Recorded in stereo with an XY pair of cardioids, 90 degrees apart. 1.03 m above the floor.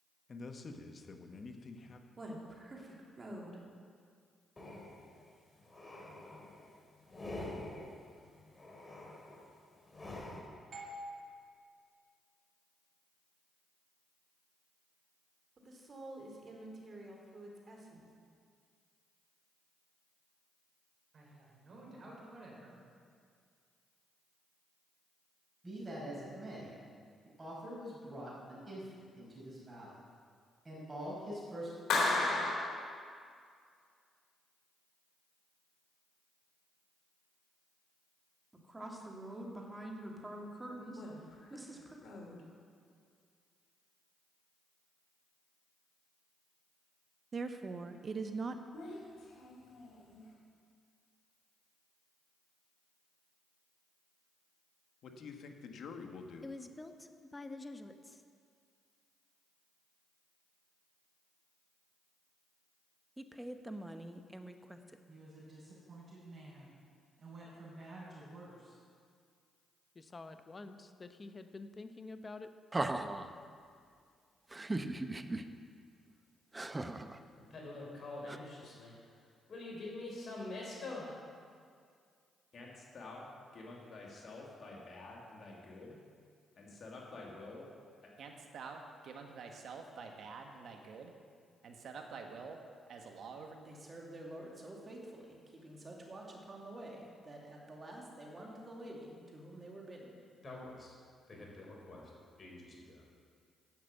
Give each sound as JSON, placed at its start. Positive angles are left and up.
{"t": 0.3, "sound": "a man speaking", "azimuth_deg": 40, "distance_m": 1.3}
{"t": 2.2, "sound": "a woman speaking", "azimuth_deg": -35, "distance_m": 2.5}
{"t": 4.6, "sound": "breathing", "azimuth_deg": 20, "distance_m": 2.5}
{"t": 10.7, "sound": "a doorbell", "azimuth_deg": -50, "distance_m": 2.5}
{"t": 15.6, "sound": "a woman speaking", "azimuth_deg": -45, "distance_m": 2.5}
{"t": 21.1, "sound": "a man speaking", "azimuth_deg": -50, "distance_m": 4.0}
{"t": 25.6, "sound": "a man speaking", "azimuth_deg": -30, "distance_m": 5.0}
{"t": 31.9, "sound": "a clap", "azimuth_deg": 65, "distance_m": 3.0}
{"t": 38.5, "sound": "a woman speaking", "azimuth_deg": -20, "distance_m": 2.0}
{"t": 41.0, "sound": "a woman speaking", "azimuth_deg": 50, "distance_m": 3.0}
{"t": 47.3, "sound": "a woman speaking", "azimuth_deg": -45, "distance_m": 0.6}
{"t": 48.7, "sound": "a child speaking", "azimuth_deg": 55, "distance_m": 3.5}
{"t": 55.0, "sound": "a man speaking", "azimuth_deg": 65, "distance_m": 1.2}
{"t": 56.4, "sound": "a woman speaking", "azimuth_deg": 15, "distance_m": 0.9}
{"t": 63.2, "sound": "a woman speaking", "azimuth_deg": -10, "distance_m": 0.9}
{"t": 65.1, "sound": "a woman speaking", "azimuth_deg": -45, "distance_m": 5.0}
{"t": 70.0, "sound": "a woman speaking", "azimuth_deg": 25, "distance_m": 0.8}
{"t": 72.7, "sound": "laughter", "azimuth_deg": -20, "distance_m": 0.8}
{"t": 77.4, "sound": "a man speaking", "azimuth_deg": 50, "distance_m": 3.5}
{"t": 82.5, "sound": "a man speaking", "azimuth_deg": 50, "distance_m": 2.5}
{"t": 88.2, "sound": "a man speaking", "azimuth_deg": -70, "distance_m": 1.3}
{"t": 93.7, "sound": "a man speaking", "azimuth_deg": -35, "distance_m": 2.5}
{"t": 100.4, "sound": "a man speaking", "azimuth_deg": 30, "distance_m": 4.0}